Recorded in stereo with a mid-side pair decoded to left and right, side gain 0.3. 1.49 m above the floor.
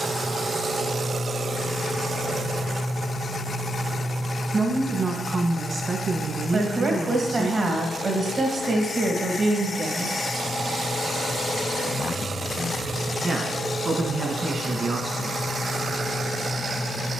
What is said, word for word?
The correct list I have, or the stuff stays here till doomsday. Now, open the habitation of the offspring.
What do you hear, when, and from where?
4.5 s a woman speaking: 50° right, 1.6 m
6.5 s a woman speaking: 60° right, 1.7 m
13.2 s a man speaking: 55° right, 1.9 m